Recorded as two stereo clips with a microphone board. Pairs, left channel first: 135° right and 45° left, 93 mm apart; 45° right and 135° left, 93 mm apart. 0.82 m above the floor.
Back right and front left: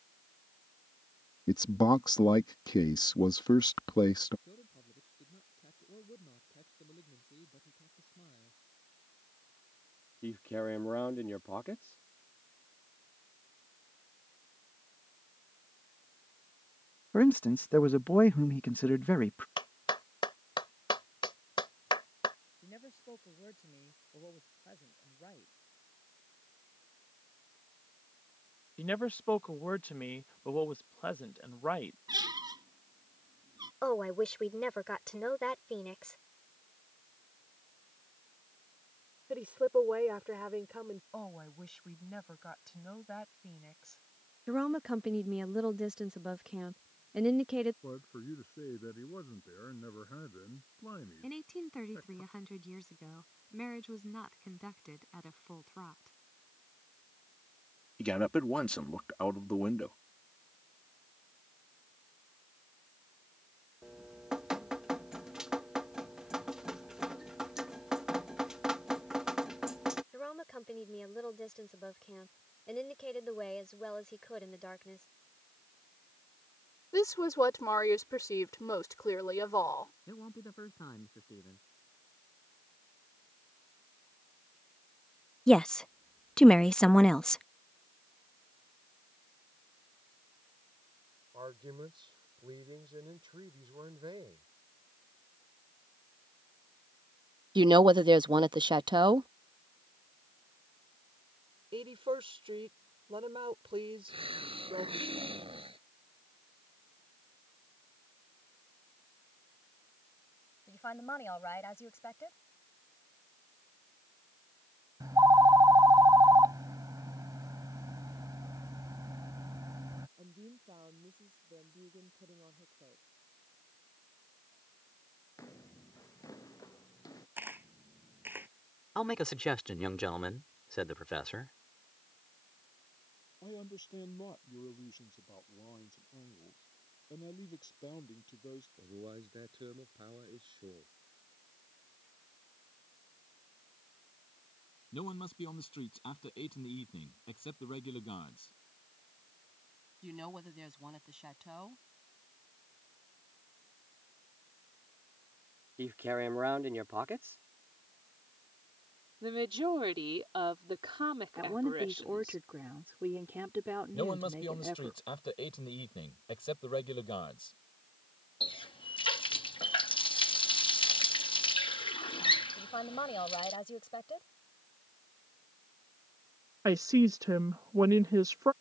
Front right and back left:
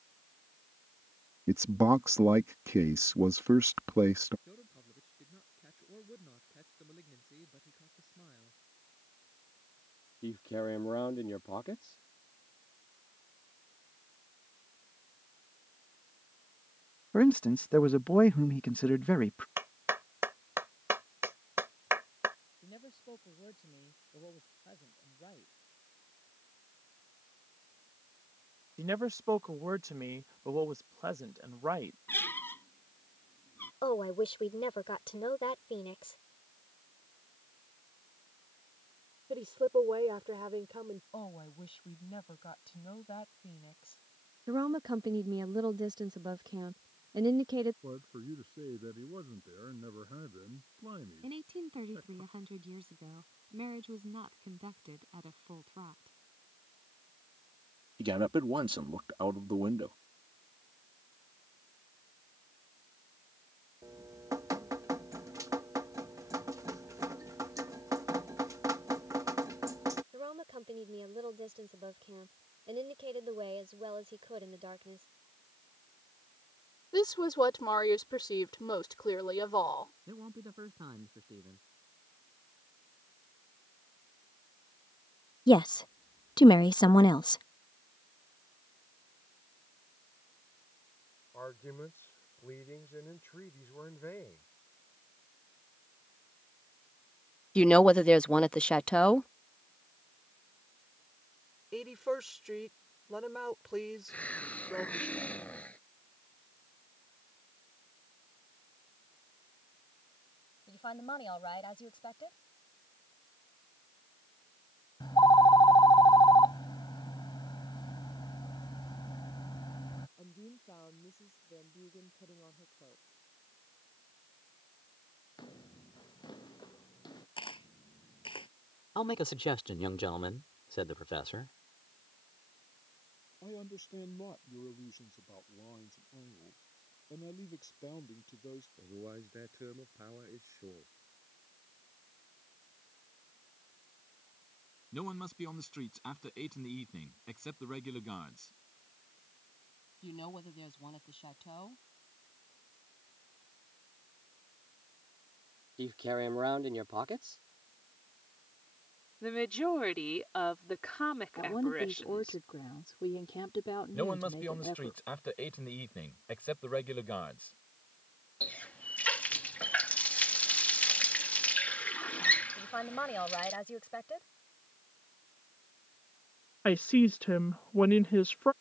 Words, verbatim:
Its box-like case was first placed. Fyodor Pavlovich did not catch or would not catch the malignancy, but he caught the smile. You carry him around in your pockets? For instance, there was a boy whom he considered very pr- He never spoke a word to me but what was pleasant and right. He never spoke a word to me but what was pleasant and right. Oh, I wish we'd never got to know that phoenix. Did he slip away after having come and... Oh, I wish we'd never got to know that phoenix. Jerome accompanied me a little distance above camp and indicated... But for you to say that he wasn't there and never had been, blimey. In eighteen thirty-three, a hundred years ago, marriage was not conducted at a full trot. He got up at once and looked out of the window. Jerome accompanied me a little distance above camp and indicated the way as well as he could in the darkness. This was what Marius perceived most clearly of all. It won't be the first time, Mister Stevens. Yes, to marry someone else. Arguments, pleadings, and entreaties were in vain. Do you know whether there's one at the chateau? eighty-first Street. Let him out, please. Did you find the money all right, as you expected? Undine found Missus Van Degen putting on her cloak. I'll make a suggestion, young gentleman, said the professor. I understand not your illusions about lines and angles, and I leave expounding to those... Otherwise their term of power is short. No one must be on the streets after eight in the evening, except the regular guards. Do you know whether there's one at the chateau? Do you carry him around in your pockets? The majority of the comic At one of these orchard grounds, we encamped about noon. No one must be on the effort. streets after eight in the evening, except the regular guards. Did you find the money all right, as you expected? I seized him when in his front.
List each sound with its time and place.
1.5 s a man speaking: 170° right
4.5 s a man speaking: 135° right
10.2 s a man speaking: 70° right
17.1 s a man speaking: 95° right
19.6 s a clap: 160° right
22.6 s a man speaking: 80° right
28.8 s a man speaking: 160° left
32.1 s a squeak: 15° left
33.8 s a woman speaking: 55° right
39.3 s a woman speaking: 120° left
41.1 s a woman speaking: 50° right
44.5 s a woman speaking: 125° left
47.8 s a man speaking: 165° left
51.2 s a woman speaking: 140° left
58.0 s a man speaking: 145° left
63.8 s dripping: 120° left
70.1 s a woman speaking: 140° left
76.9 s a woman speaking: 85° right
80.1 s a man speaking: 175° left
85.5 s a woman speaking: 55° right
91.3 s a man speaking: 20° left
97.5 s a woman speaking: 30° left
101.7 s a woman speaking: 50° left
104.1 s a hiss: 30° left
110.7 s a woman speaking: 75° right
115.0 s a phone ringing: 5° right
120.2 s a woman speaking: 15° left
125.4 s footsteps: 80° right; by 127.3 s 85° right
127.4 s a camera shutter: 25° right
128.9 s a man speaking: 55° right
133.4 s a man speaking: 95° right
138.8 s a man speaking: 80° left
144.9 s a man speaking: 130° right
150.0 s a woman speaking: 40° right
155.8 s a man speaking: 110° left
159.2 s a woman speaking: 30° left
161.4 s a woman speaking: 20° right
163.9 s a man speaking: 120° right
168.4 s a running tap: 120° right
172.6 s a woman speaking: 120° right
176.7 s a woman speaking: 20° left